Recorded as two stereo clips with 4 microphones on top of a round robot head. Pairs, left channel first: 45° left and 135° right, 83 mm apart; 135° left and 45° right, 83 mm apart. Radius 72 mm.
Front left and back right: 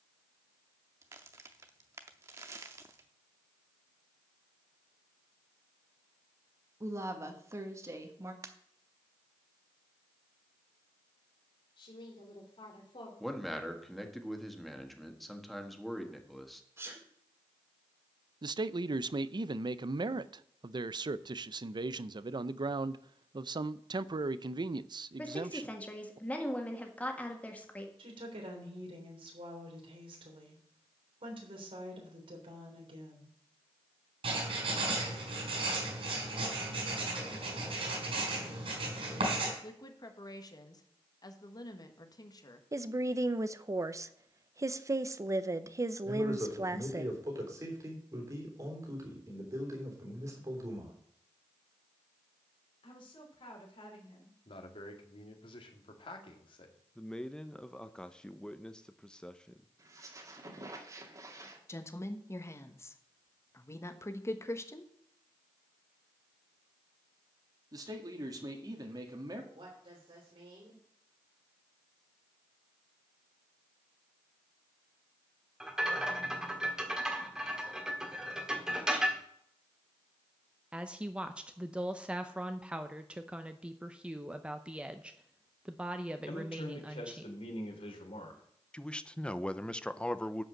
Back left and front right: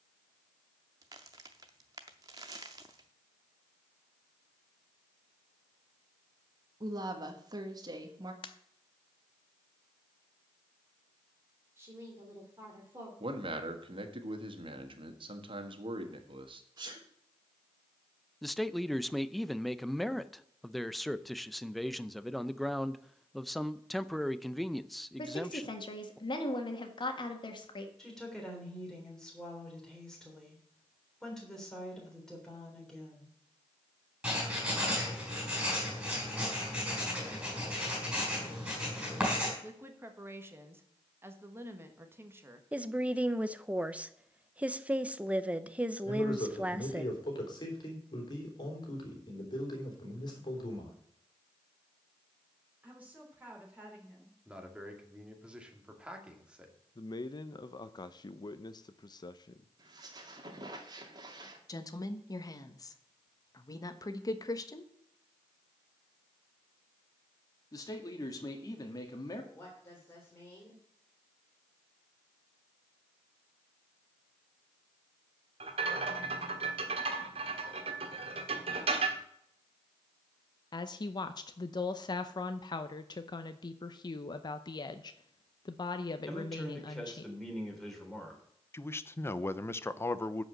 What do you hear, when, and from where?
1.0 s a crack: 90° right, 0.5 m
6.8 s a woman speaking: 85° right, 1.4 m
8.4 s a pop: 170° left, 0.5 m
11.8 s a woman speaking: 15° left, 3 m
13.2 s a man speaking: 45° right, 1.6 m
16.8 s a sneeze: 85° right, 1.8 m
18.4 s a man speaking: 135° right, 0.5 m
25.2 s a woman speaking: 115° left, 1.7 m
28.0 s a woman speaking: 140° right, 3.5 m
34.2 s writing: 125° right, 5 m
39.6 s a woman speaking: 15° left, 1.7 m
42.7 s a woman speaking: 110° right, 0.8 m
46.0 s a man speaking: 170° left, 3.5 m
52.8 s a woman speaking: 30° left, 4 m
54.5 s a man speaking: 35° left, 2 m
57.0 s a man speaking: 120° left, 0.7 m
59.8 s a squeak: 85° right, 1.9 m
61.7 s a woman speaking: 95° left, 1.2 m
67.7 s a man speaking: straight behind, 2.0 m
69.5 s a woman speaking: 160° right, 3 m
75.6 s a rattle: 55° right, 1.4 m
80.7 s a woman speaking: 150° left, 0.7 m
86.3 s a man speaking: 50° left, 3 m
88.7 s a man speaking: 110° left, 0.7 m